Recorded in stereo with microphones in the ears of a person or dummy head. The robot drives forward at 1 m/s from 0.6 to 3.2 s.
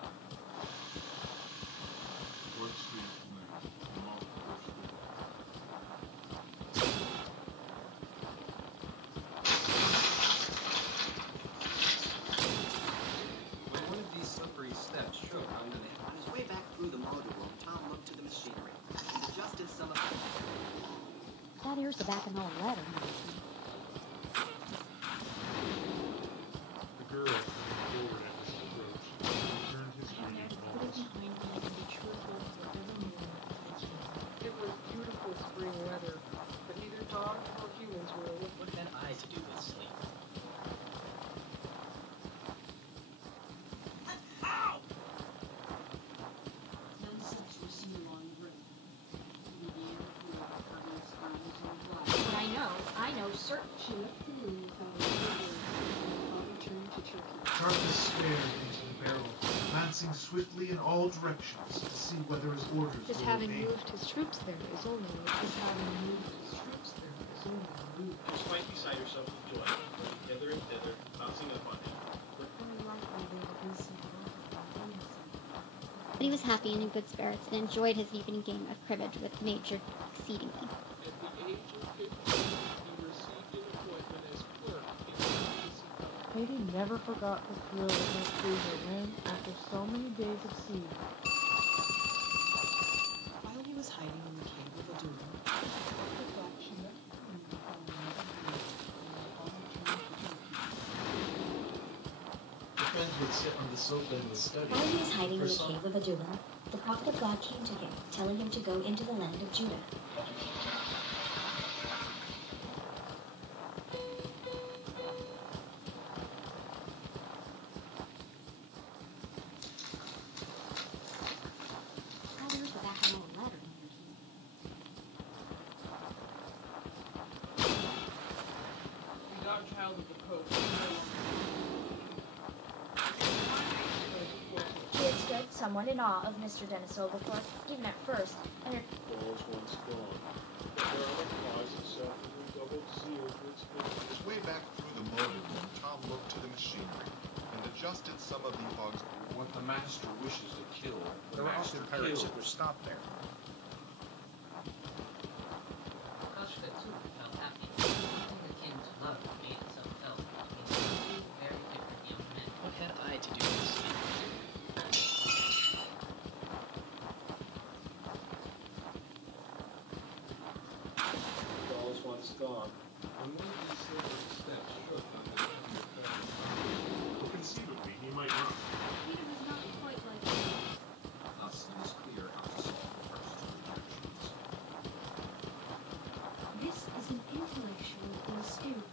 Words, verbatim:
Here's the back of an old letter. The girl leaned forward at his approach. He turned his screen and paused. It was beautiful spring weather, but neither dogs nor humans were awake. What had I to do with sleep? Ow! None such was seen along the road. But I know, I know, certain. She left the room without a word, and Father turned to Turkey. Charles stared into the barrel, glancing swiftly in all directions to see whether his orders his were having obeyed. Moved his troops there is only his having moved his troops there is only moved. She might beside herself with joy, running hither and thither, bouncing up on him. Very likely they would be so But he was happy and in good spirits, and enjoyed his evening game of cribbage with the Major exceedingly. At the age of fifteen, he received an appointment as clerk in the Embassy Company. Katie never forgot the thrill that went through her when, after so many days of sea. While he was hiding in the cave of Adullam, after that she left the room without another word, and my father turned to Turkey. The friends would sit on the sofa in the study. While he was hiding in the cave of Adullam, the prophet of God came to him, telling him to go into the land of Judah. Somewhat in awe of Mister Denisova, for even at first, and it was once gone. The herald applies himself with redoubled zeal to its victory. On his way back through the motor room, Tom looked to the machinery and adjusted some of the auxiliary. What the master wishes to kill, the there master were also pirates that were stopped there. Lukashka too felt happy. Something akin to love made itself felt between two very different young men. What had I to do with sleep? Once gone. When one of these silvery steps shook under the heavier fall of flowers, or conceivably he might not. Peter was not quite like him. Thus it is clear how to solve the first two objections. This is an intellectual or spiritual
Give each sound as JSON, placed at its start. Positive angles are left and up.
{"t": 2.5, "sound": "a man speaking", "side_deg": 70, "distance_m": 7.0}
{"t": 9.4, "sound": "crumpling", "side_deg": 35, "distance_m": 3.5}
{"t": 13.7, "sound": "a man speaking", "side_deg": -70, "distance_m": 3.0}
{"t": 16.1, "sound": "a man speaking", "side_deg": -80, "distance_m": 2.5}
{"t": 18.9, "sound": "chewing", "side_deg": -5, "distance_m": 0.8}
{"t": 21.6, "sound": "a woman speaking", "side_deg": 15, "distance_m": 0.6}
{"t": 27.0, "sound": "a man speaking", "side_deg": 80, "distance_m": 3.0}
{"t": 30.1, "sound": "a woman speaking", "side_deg": -70, "distance_m": 2.0}
{"t": 34.4, "sound": "a woman speaking", "side_deg": -10, "distance_m": 2.5}
{"t": 38.6, "sound": "a man speaking", "side_deg": -70, "distance_m": 2.5}
{"t": 43.8, "sound": "laughter", "side_deg": 70, "distance_m": 7.0}
{"t": 47.0, "sound": "a woman speaking", "side_deg": 75, "distance_m": 8.0}
{"t": 49.5, "sound": "a woman speaking", "side_deg": 75, "distance_m": 8.5}
{"t": 52.2, "sound": "a woman speaking", "side_deg": -15, "distance_m": 0.9}
{"t": 53.8, "sound": "a woman speaking", "side_deg": 50, "distance_m": 7.5}
{"t": 57.5, "sound": "a man speaking", "side_deg": 70, "distance_m": 4.0}
{"t": 63.1, "sound": "a woman speaking", "side_deg": 35, "distance_m": 0.6}
{"t": 65.4, "sound": "a woman speaking", "side_deg": 75, "distance_m": 5.0}
{"t": 68.2, "sound": "a man speaking", "side_deg": 55, "distance_m": 4.5}
{"t": 72.6, "sound": "a woman speaking", "side_deg": 60, "distance_m": 5.0}
{"t": 76.2, "sound": "a woman speaking", "side_deg": 30, "distance_m": 0.6}
{"t": 81.0, "sound": "a woman speaking", "side_deg": -80, "distance_m": 2.5}
{"t": 86.3, "sound": "a woman speaking", "side_deg": 15, "distance_m": 0.7}
{"t": 91.2, "sound": "a phone ringing", "side_deg": 50, "distance_m": 0.9}
{"t": 93.4, "sound": "a woman speaking", "side_deg": -80, "distance_m": 1.9}
{"t": 96.6, "sound": "a woman speaking", "side_deg": 10, "distance_m": 4.5}
{"t": 102.8, "sound": "a man speaking", "side_deg": 75, "distance_m": 7.5}
{"t": 104.7, "sound": "a woman speaking", "side_deg": -30, "distance_m": 2.5}
{"t": 110.0, "sound": "a toilet flushing", "side_deg": 5, "distance_m": 1.9}
{"t": 113.9, "sound": "a piano", "side_deg": 55, "distance_m": 8.0}
{"t": 119.6, "sound": "frying", "side_deg": 70, "distance_m": 4.5}
{"t": 122.4, "sound": "a woman speaking", "side_deg": -75, "distance_m": 1.5}
{"t": 129.3, "sound": "a woman speaking", "side_deg": 45, "distance_m": 2.0}
{"t": 134.9, "sound": "a woman speaking", "side_deg": -10, "distance_m": 1.0}
{"t": 138.9, "sound": "a man speaking", "side_deg": 25, "distance_m": 3.0}
{"t": 144.0, "sound": "a man speaking", "side_deg": -40, "distance_m": 1.2}
{"t": 149.1, "sound": "a man speaking", "side_deg": 40, "distance_m": 5.0}
{"t": 151.4, "sound": "a man speaking", "side_deg": -55, "distance_m": 0.9}
{"t": 156.2, "sound": "a man speaking", "side_deg": 60, "distance_m": 5.5}
{"t": 162.6, "sound": "a man speaking", "side_deg": -45, "distance_m": 1.2}
{"t": 164.9, "sound": "dishes clattering", "side_deg": -35, "distance_m": 3.0}
{"t": 171.5, "sound": "a man speaking", "side_deg": -30, "distance_m": 3.5}
{"t": 173.2, "sound": "a man speaking", "side_deg": 75, "distance_m": 4.5}
{"t": 177.2, "sound": "a man speaking", "side_deg": 65, "distance_m": 9.5}
{"t": 179.0, "sound": "a woman speaking", "side_deg": 50, "distance_m": 7.5}
{"t": 181.4, "sound": "a man speaking", "side_deg": 65, "distance_m": 6.0}
{"t": 186.5, "sound": "a woman speaking", "side_deg": 45, "distance_m": 8.0}